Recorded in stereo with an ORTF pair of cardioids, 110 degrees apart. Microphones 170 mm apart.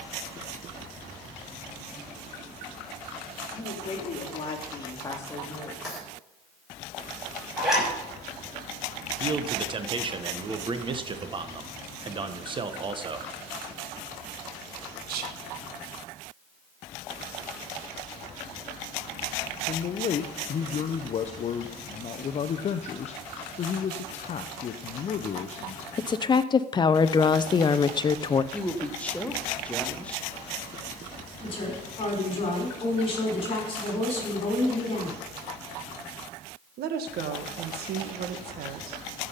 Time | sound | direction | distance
3.5 | a woman speaking | 40° left | 3 m
5.8 | writing | straight ahead | 7 m
7.6 | a zipper | straight ahead | 5.5 m
9.2 | a man speaking | 30° right | 1.1 m
15.1 | whispering | 70° right | 1.3 m
19.7 | a man speaking | 40° left | 0.7 m
26.0 | a woman speaking | 25° left | 0.7 m
28.5 | a woman speaking | 5° left | 1.1 m
31.4 | a woman speaking | 35° left | 5 m
36.8 | a woman speaking | 70° right | 1.3 m